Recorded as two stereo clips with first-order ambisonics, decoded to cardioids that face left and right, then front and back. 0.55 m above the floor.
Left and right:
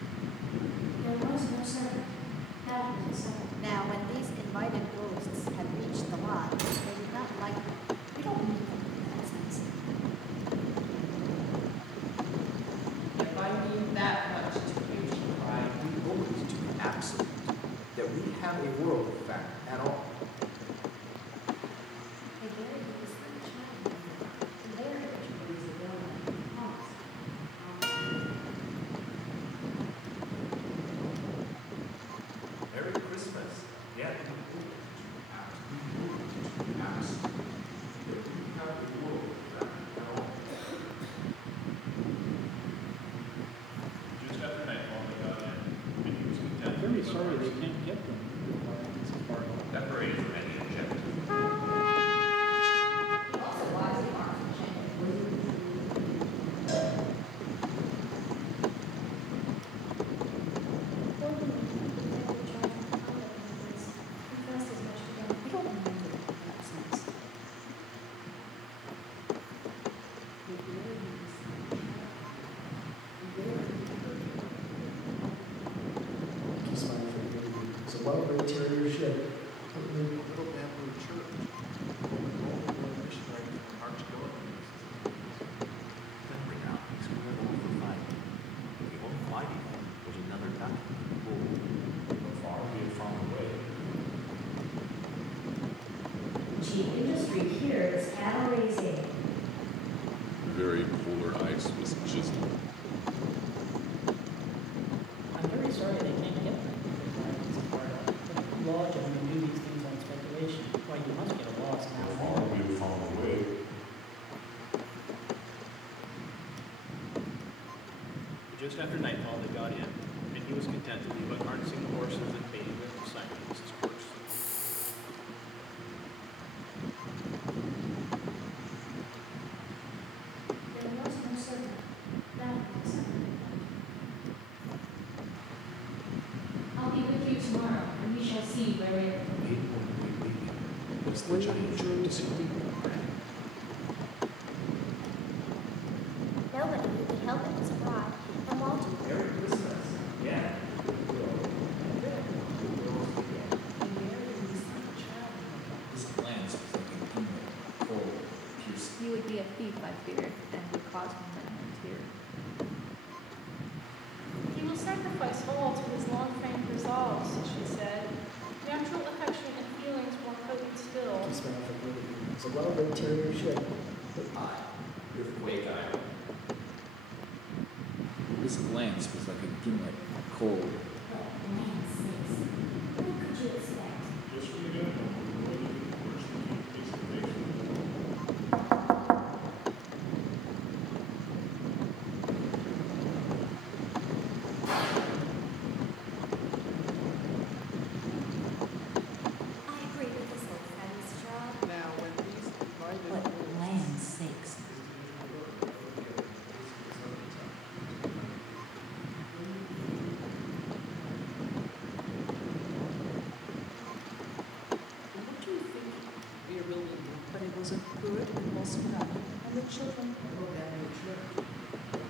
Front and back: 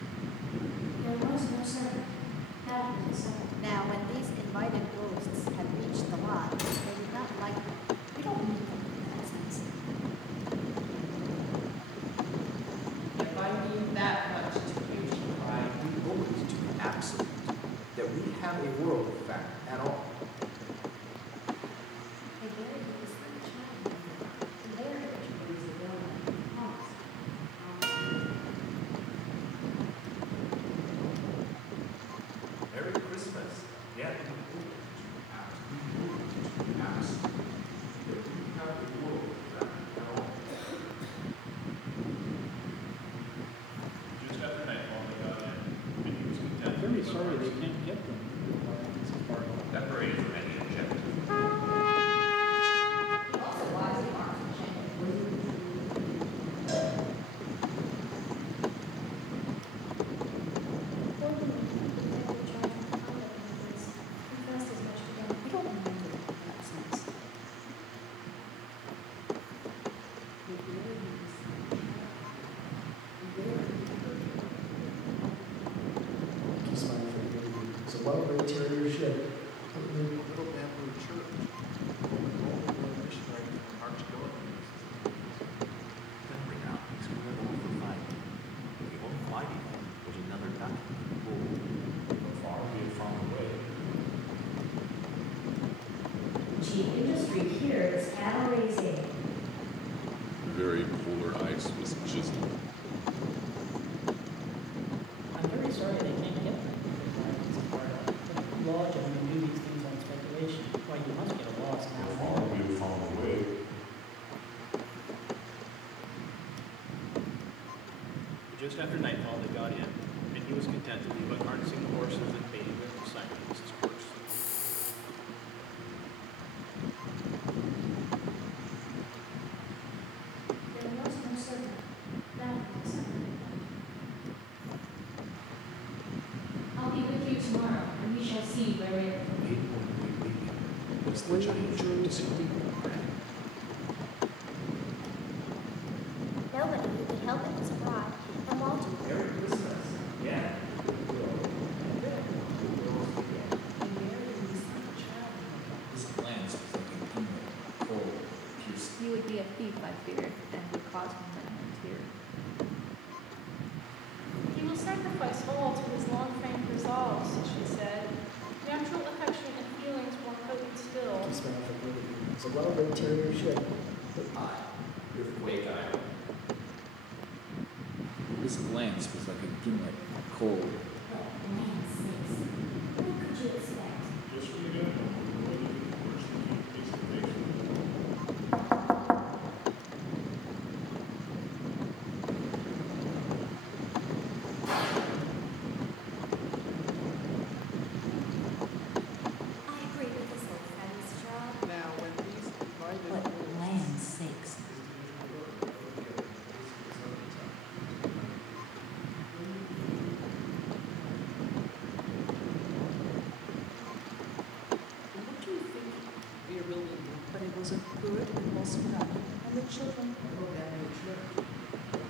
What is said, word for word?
There was no seven. That was a seven. Now, when these invited ghosts had reached the lot, they did not like them. We don't need them in that sense. If I need that much to give you pride, we always do the absolute. That we have a world of fact at all. Merry Christmas. Yeah. We always do the absolute. That we have a world of fact at all. Just after nightfall, they got in, and he was content. I'm very sorry they can't get them. That parade is for any objective. Also, why is it marked for change? We don't need it in that sense. It's a well-bred terrier ship. Little bamboo church. Missionary from Archgold. Then realities were all for fighting. The only fighting was another duck in the pool. But far be it from away. Chief industry here is cattle raising. Very polar ice was chiseled. I'm very sorry they can't get them. Law gentlemen do these things on speculation. Why, you must get a loss now. Far be it from away. Just after nightfall, they got in, and he was content to leave unharnessing the horses and bathing them beside Missus Corse. There was no servant. That was the servant. I'll be with you tomorrow, and we shall see where we are. Wait, wait, wait, wait. What's the giant trying to see? Nobody who could help it was abroad, and Walter. Merry Christmas. Yeah. His glance was like an emerald, cold, piercing. You would be a thief, I fear, and would cause me many tears. He will sacrifice all to his long-framed resolves, she said. Natural affection and feelings more potent still. It's a well-bred terrier ship. But I, earthquake eye. His glance was like a gimlet, cold. But man sakes, what could you expect? Just when you don't know what you can personally keep face to face with. But it was a good, impulsive night, and the children were down the church.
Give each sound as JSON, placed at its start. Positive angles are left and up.
{"t": 1.0, "sound": "a woman speaking", "azimuth_deg": 70, "distance_m": 4.5}
{"t": 3.6, "sound": "a woman speaking", "azimuth_deg": -155, "distance_m": 1.2}
{"t": 6.6, "sound": "a gunshot", "azimuth_deg": -60, "distance_m": 0.7}
{"t": 8.2, "sound": "a woman speaking", "azimuth_deg": -10, "distance_m": 1.3}
{"t": 13.2, "sound": "a woman speaking", "azimuth_deg": 135, "distance_m": 4.0}
{"t": 15.8, "sound": "a man speaking", "azimuth_deg": 110, "distance_m": 1.3}
{"t": 22.4, "sound": "a woman speaking", "azimuth_deg": 80, "distance_m": 2.5}
{"t": 25.4, "sound": "a woman speaking", "azimuth_deg": 35, "distance_m": 5.0}
{"t": 27.8, "sound": "a guitar", "azimuth_deg": 175, "distance_m": 1.0}
{"t": 32.7, "sound": "a man speaking", "azimuth_deg": 85, "distance_m": 2.5}
{"t": 34.2, "sound": "a man speaking", "azimuth_deg": 95, "distance_m": 4.5}
{"t": 35.7, "sound": "a man speaking", "azimuth_deg": 110, "distance_m": 4.5}
{"t": 40.5, "sound": "a cough", "azimuth_deg": 40, "distance_m": 3.5}
{"t": 44.1, "sound": "a man speaking", "azimuth_deg": 170, "distance_m": 2.5}
{"t": 46.6, "sound": "a man speaking", "azimuth_deg": -95, "distance_m": 0.9}
{"t": 49.7, "sound": "a man speaking", "azimuth_deg": 60, "distance_m": 3.0}
{"t": 51.3, "sound": "a trumpet", "azimuth_deg": 40, "distance_m": 0.6}
{"t": 53.3, "sound": "a woman speaking", "azimuth_deg": 80, "distance_m": 3.0}
{"t": 55.0, "sound": "a woman speaking", "azimuth_deg": 100, "distance_m": 4.0}
{"t": 56.7, "sound": "a cowbell", "azimuth_deg": 125, "distance_m": 4.0}
{"t": 61.2, "sound": "a woman speaking", "azimuth_deg": 40, "distance_m": 2.0}
{"t": 65.4, "sound": "a woman speaking", "azimuth_deg": 40, "distance_m": 1.7}
{"t": 70.5, "sound": "a woman speaking", "azimuth_deg": 85, "distance_m": 6.0}
{"t": 76.5, "sound": "a man speaking", "azimuth_deg": 135, "distance_m": 3.0}
{"t": 80.2, "sound": "a man speaking", "azimuth_deg": 45, "distance_m": 1.5}
{"t": 86.3, "sound": "a man speaking", "azimuth_deg": 135, "distance_m": 1.4}
{"t": 92.2, "sound": "a man speaking", "azimuth_deg": 145, "distance_m": 2.5}
{"t": 96.5, "sound": "a woman speaking", "azimuth_deg": 45, "distance_m": 4.5}
{"t": 100.5, "sound": "a man speaking", "azimuth_deg": 125, "distance_m": 0.7}
{"t": 105.3, "sound": "a man speaking", "azimuth_deg": -145, "distance_m": 1.7}
{"t": 112.0, "sound": "a man speaking", "azimuth_deg": 80, "distance_m": 3.5}
{"t": 118.5, "sound": "a man speaking", "azimuth_deg": 145, "distance_m": 0.9}
{"t": 124.3, "sound": "a hiss", "azimuth_deg": 35, "distance_m": 1.5}
{"t": 130.7, "sound": "a woman speaking", "azimuth_deg": 60, "distance_m": 6.0}
{"t": 136.8, "sound": "a woman speaking", "azimuth_deg": 120, "distance_m": 3.5}
{"t": 139.2, "sound": "a man speaking", "azimuth_deg": 100, "distance_m": 1.0}
{"t": 141.3, "sound": "a woman speaking", "azimuth_deg": 165, "distance_m": 1.1}
{"t": 146.5, "sound": "a woman speaking", "azimuth_deg": 30, "distance_m": 1.9}
{"t": 149.0, "sound": "a man speaking", "azimuth_deg": 140, "distance_m": 2.0}
{"t": 153.8, "sound": "a woman speaking", "azimuth_deg": 180, "distance_m": 3.0}
{"t": 155.9, "sound": "a man speaking", "azimuth_deg": 155, "distance_m": 3.0}
{"t": 159.0, "sound": "a woman speaking", "azimuth_deg": 175, "distance_m": 0.7}
{"t": 164.6, "sound": "a woman speaking", "azimuth_deg": -160, "distance_m": 1.9}
{"t": 171.1, "sound": "a man speaking", "azimuth_deg": 40, "distance_m": 1.9}
{"t": 174.3, "sound": "a man speaking", "azimuth_deg": 115, "distance_m": 4.0}
{"t": 178.4, "sound": "a man speaking", "azimuth_deg": -175, "distance_m": 0.6}
{"t": 181.1, "sound": "a woman speaking", "azimuth_deg": 100, "distance_m": 4.5}
{"t": 184.3, "sound": "a man speaking", "azimuth_deg": 45, "distance_m": 5.5}
{"t": 188.5, "sound": "knocking", "azimuth_deg": -100, "distance_m": 0.5}
{"t": 194.7, "sound": "a whoosh", "azimuth_deg": 95, "distance_m": 4.0}
{"t": 199.7, "sound": "a woman speaking", "azimuth_deg": -165, "distance_m": 1.7}
{"t": 201.7, "sound": "a woman speaking", "azimuth_deg": 55, "distance_m": 1.1}
{"t": 203.1, "sound": "a woman speaking", "azimuth_deg": -30, "distance_m": 1.1}
{"t": 204.7, "sound": "a man speaking", "azimuth_deg": 105, "distance_m": 3.0}
{"t": 209.3, "sound": "a woman speaking", "azimuth_deg": 155, "distance_m": 3.5}
{"t": 215.1, "sound": "a man speaking", "azimuth_deg": 75, "distance_m": 1.4}
{"t": 217.3, "sound": "a woman speaking", "azimuth_deg": 140, "distance_m": 1.2}
{"t": 220.2, "sound": "a man speaking", "azimuth_deg": 155, "distance_m": 5.5}